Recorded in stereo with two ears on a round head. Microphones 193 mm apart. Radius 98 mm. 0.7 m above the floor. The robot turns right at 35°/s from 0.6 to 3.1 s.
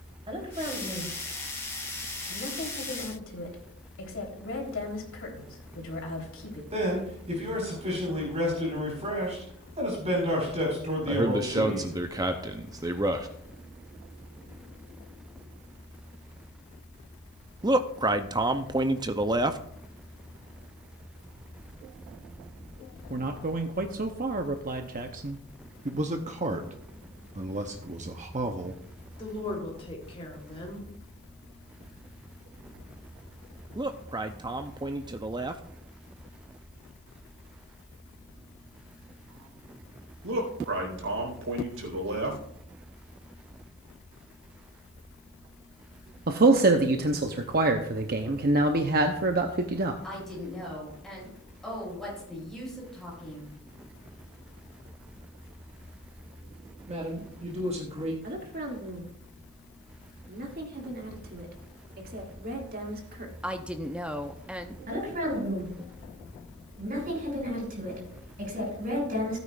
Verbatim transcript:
I looked around me. Nothing had been added to it, except red damask curtains, which were out of keeping. Then, if you are sufficiently rested and refreshed, let us bend our steps toward the I heard the shouts of their captains. They rushed. Look, cried Tom, pointing to the left. We're not going quite so far, replied Jackson. It was a cart, unless it was a hovel. The Lord will take care of them. Look, cried Tom, pointing to the left. Look, cried Tom, pointing to the left. A full set of the utensils required for the game can now be had for about fifty dollars. I didn't know, and oh, what's the use of talking? Madam, you do us a great... I looked around the room. Nothing had been added to it, except red damask curtains. I didn't know, and... I looked around the room. Nothing had been added to it, except red damask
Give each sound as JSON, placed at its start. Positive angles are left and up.
{"t": 0.3, "sound": "a woman speaking", "side_deg": -25, "distance_m": 3.5}
{"t": 6.7, "sound": "a man speaking", "side_deg": -30, "distance_m": 4.5}
{"t": 11.1, "sound": "a man speaking", "side_deg": -15, "distance_m": 0.6}
{"t": 17.6, "sound": "a man speaking", "side_deg": -20, "distance_m": 0.5}
{"t": 23.1, "sound": "a man speaking", "side_deg": -40, "distance_m": 0.7}
{"t": 25.9, "sound": "a man speaking", "side_deg": -35, "distance_m": 0.7}
{"t": 29.2, "sound": "a woman speaking", "side_deg": 25, "distance_m": 3.0}
{"t": 33.8, "sound": "a man speaking", "side_deg": -20, "distance_m": 0.5}
{"t": 40.2, "sound": "a man speaking", "side_deg": -65, "distance_m": 3.5}
{"t": 46.3, "sound": "a man speaking", "side_deg": -45, "distance_m": 0.7}
{"t": 50.0, "sound": "a woman speaking", "side_deg": 0, "distance_m": 5.5}
{"t": 56.9, "sound": "a man speaking", "side_deg": -30, "distance_m": 1.4}
{"t": 58.2, "sound": "a woman speaking", "side_deg": -45, "distance_m": 2.0}
{"t": 63.4, "sound": "a woman speaking", "side_deg": -5, "distance_m": 0.7}
{"t": 64.9, "sound": "a woman speaking", "side_deg": -40, "distance_m": 7.0}